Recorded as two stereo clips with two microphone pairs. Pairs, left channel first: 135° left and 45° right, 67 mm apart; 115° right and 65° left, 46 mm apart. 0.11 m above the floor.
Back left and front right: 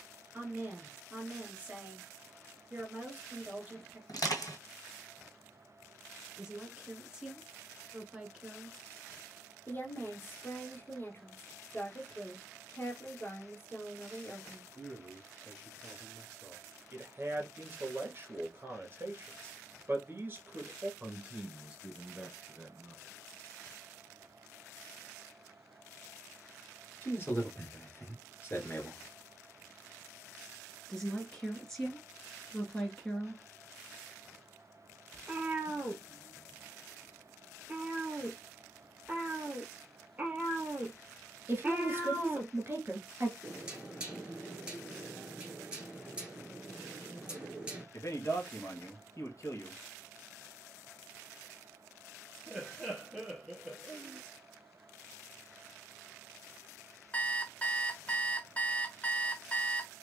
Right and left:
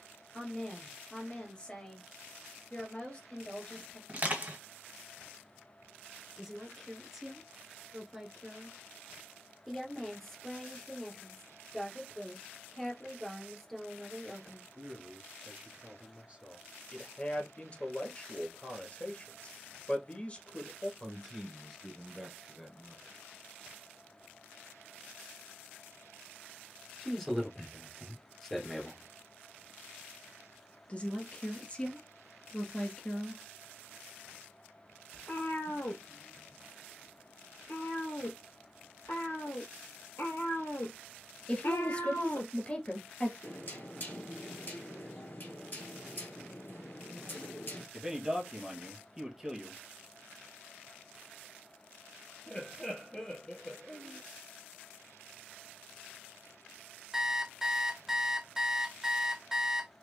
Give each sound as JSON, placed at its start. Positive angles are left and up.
{"t": 0.3, "sound": "a woman speaking", "azimuth_deg": -75, "distance_m": 1.9}
{"t": 4.1, "sound": "crushing", "azimuth_deg": 125, "distance_m": 1.9}
{"t": 6.4, "sound": "a woman speaking", "azimuth_deg": 0, "distance_m": 1.2}
{"t": 9.7, "sound": "a woman speaking", "azimuth_deg": 170, "distance_m": 1.6}
{"t": 14.7, "sound": "a man speaking", "azimuth_deg": 65, "distance_m": 1.7}
{"t": 16.9, "sound": "a man speaking", "azimuth_deg": -75, "distance_m": 1.5}
{"t": 21.0, "sound": "a man speaking", "azimuth_deg": -35, "distance_m": 1.4}
{"t": 27.0, "sound": "a man speaking", "azimuth_deg": 170, "distance_m": 1.6}
{"t": 30.9, "sound": "a woman speaking", "azimuth_deg": -150, "distance_m": 1.5}
{"t": 35.1, "sound": "a cat meowing", "azimuth_deg": -105, "distance_m": 1.0}
{"t": 41.5, "sound": "a woman speaking", "azimuth_deg": -70, "distance_m": 1.6}
{"t": 43.4, "sound": "knocking", "azimuth_deg": -115, "distance_m": 1.6}
{"t": 47.9, "sound": "a man speaking", "azimuth_deg": 145, "distance_m": 1.8}
{"t": 52.5, "sound": "laughter", "azimuth_deg": -125, "distance_m": 1.1}
{"t": 57.1, "sound": "an alarm clock", "azimuth_deg": 130, "distance_m": 0.5}